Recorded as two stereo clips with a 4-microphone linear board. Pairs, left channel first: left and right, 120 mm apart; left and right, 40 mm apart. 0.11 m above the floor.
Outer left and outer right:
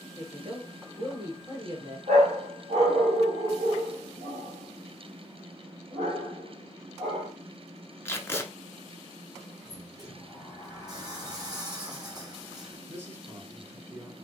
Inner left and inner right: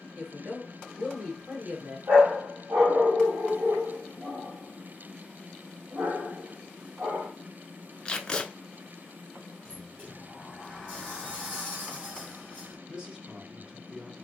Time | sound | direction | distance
0.2 | a woman speaking | 40° right (ahead or behind) | 2 m
2.1 | a dog barking | 70° right (ahead or behind) | 1.8 m
8.1 | tape being pulled | 20° left (ahead or behind) | 0.8 m
9.7 | a sliding door | 30° right (ahead or behind) | 2.5 m
12.9 | a man speaking | 20° right (ahead or behind) | 1.3 m